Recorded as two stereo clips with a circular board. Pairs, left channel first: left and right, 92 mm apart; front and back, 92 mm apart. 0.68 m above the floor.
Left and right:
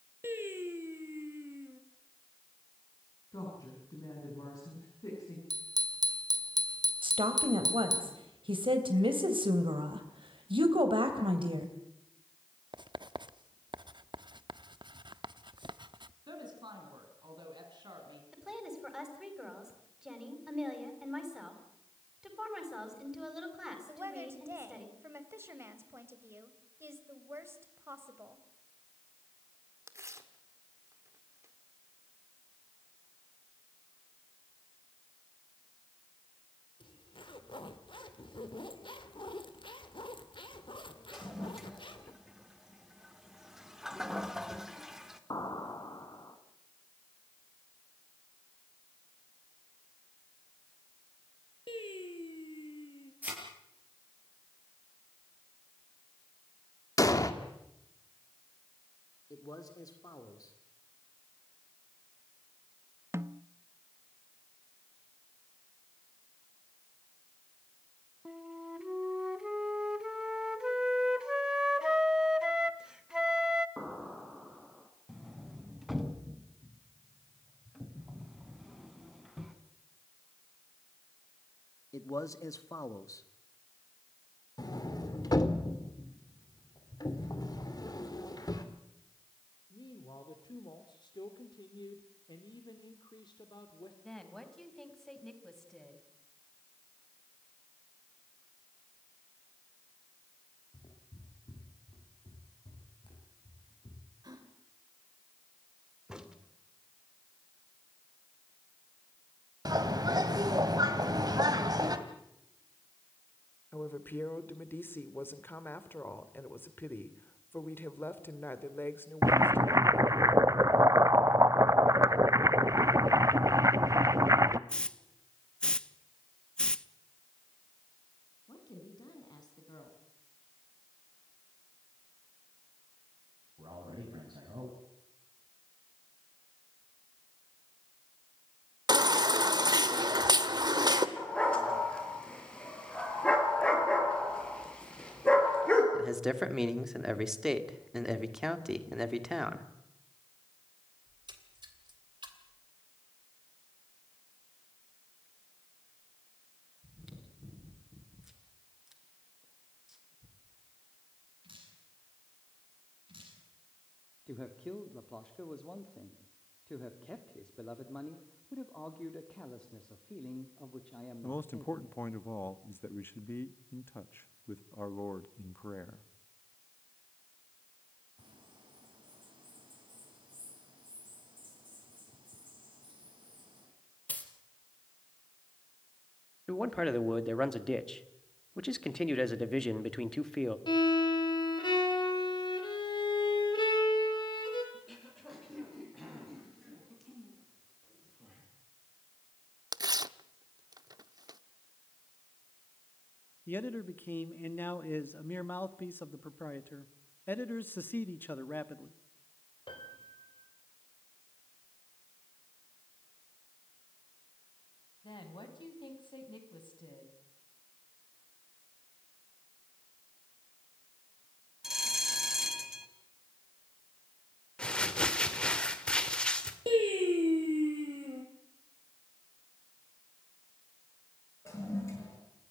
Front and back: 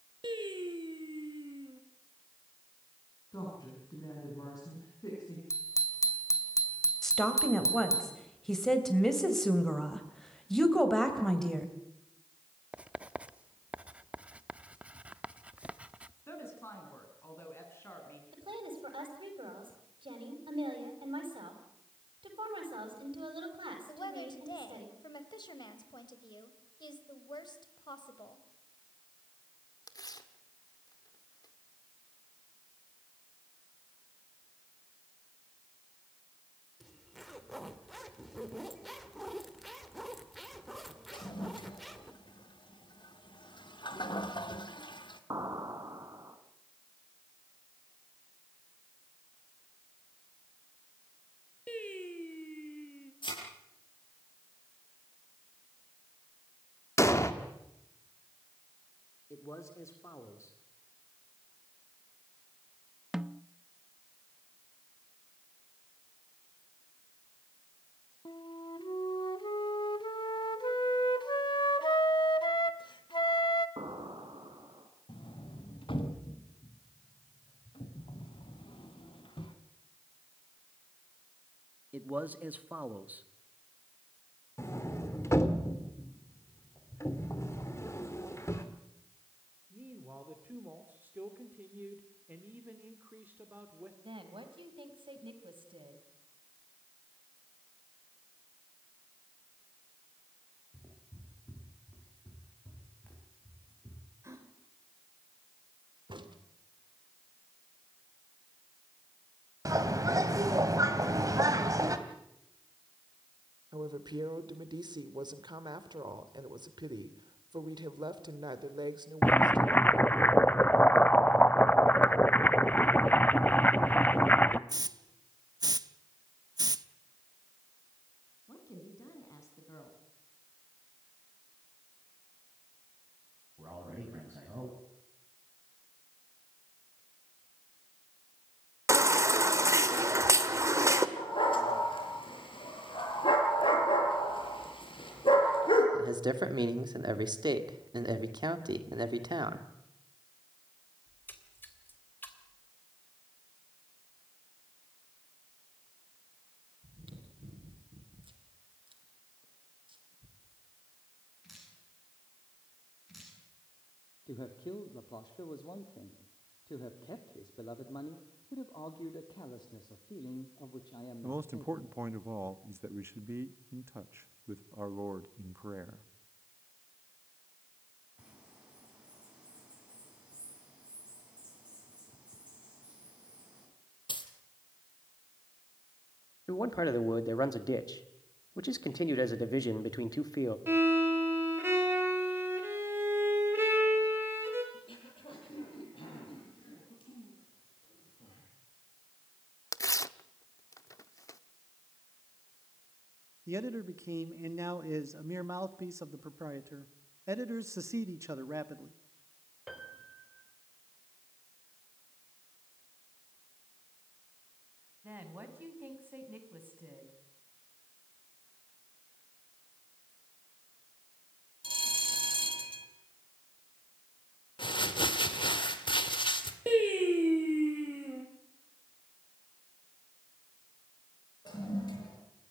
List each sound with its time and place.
0.2 s singing: 150° right, 2.5 m
3.3 s a woman speaking: 50° left, 8.5 m
5.5 s a bicycle bell: 50° right, 2.5 m
7.0 s a woman speaking: 85° right, 3 m
12.7 s writing: 105° right, 0.7 m
16.3 s a woman speaking: 60° right, 7.5 m
18.3 s a woman speaking: 175° right, 5 m
23.9 s a woman speaking: 30° right, 3 m
29.9 s tearing paper: 35° right, 1.9 m
36.8 s a zipper: 90° left, 2 m
41.1 s a toilet flushing: 5° right, 1.9 m
45.3 s an explosion: 130° left, 2.5 m
51.7 s singing: 75° left, 3 m
53.2 s a thud: 20° right, 9 m
57.0 s an explosion: 50° left, 1.7 m
59.3 s a man speaking: 50° left, 2.5 m
63.1 s a snare drum: 100° right, 0.5 m
68.2 s a flute: 10° right, 1.1 m
73.8 s an explosion: straight behind, 3 m
75.1 s a sliding door: straight ahead, 2 m
81.9 s a man speaking: 120° left, 1.1 m
84.6 s a sliding door: 55° left, 2.5 m
89.7 s a man speaking: 115° left, 2 m
94.0 s a woman speaking: 175° left, 4 m
100.7 s footsteps: 75° left, 9.5 m; by 104.0 s 70° left, 11.5 m
104.2 s a gasp: 125° right, 3 m
106.1 s a crack: 170° right, 2.5 m
109.7 s a bird: 130° right, 2 m
113.7 s a woman speaking: 155° left, 2 m
119.2 s boiling: 60° right, 0.6 m
124.7 s a hiss: 165° left, 0.6 m
128.5 s a woman speaking: 50° left, 5.5 m
133.6 s a man speaking: 120° right, 5.5 m
138.9 s a baby crying: 125° right, 1.6 m
141.2 s a dog barking: 10° left, 5.5 m
145.9 s a man speaking: 175° right, 2.0 m
151.1 s a splash: 65° right, 3 m
156.8 s chewing: 175° right, 4 m
161.4 s dripping: 90° right, 8 m
164.3 s a man speaking: 10° left, 1.5 m
171.2 s a man speaking: 140° left, 0.9 m
178.2 s a bird: 105° right, 6.5 m
184.1 s a dropped coin: 20° left, 2.5 m
186.5 s a man speaking: 10° left, 1.5 m
190.7 s a violin: 120° left, 4 m
194.7 s throat clearing: straight ahead, 8 m
199.7 s tearing paper: 50° right, 0.6 m
203.5 s a man speaking: 145° left, 1.2 m
209.7 s a piano: 95° left, 3.5 m
215.0 s a woman speaking: 115° left, 4.5 m
221.6 s a bell: 175° right, 2.5 m
224.6 s crumpling: 10° left, 2 m
226.7 s singing: 105° right, 6 m
231.4 s a toilet flushing: 35° left, 7 m